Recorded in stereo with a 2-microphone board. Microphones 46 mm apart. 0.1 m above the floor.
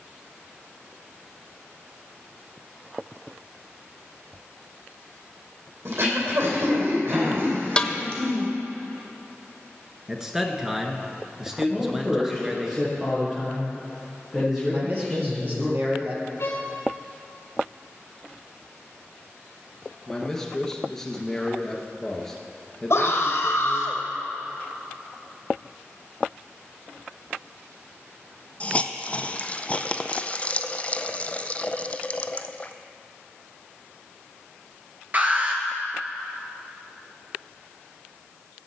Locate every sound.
5.8 s throat clearing: 65° right (ahead or behind), 3.5 m
7.8 s a snare drum: 25° left (ahead or behind), 0.8 m
10.1 s a man speaking: 15° right (ahead or behind), 1.4 m
11.7 s a man speaking: 15° right (ahead or behind), 4.5 m
14.7 s a man speaking: 45° right (ahead or behind), 2.5 m
16.4 s a violin: 55° left (ahead or behind), 1.9 m
20.1 s a man speaking: 5° left (ahead or behind), 2 m
22.9 s a scream: 65° left (ahead or behind), 3 m
28.6 s a hiss: 25° left (ahead or behind), 0.6 m
35.1 s an alarm: 35° right (ahead or behind), 1.7 m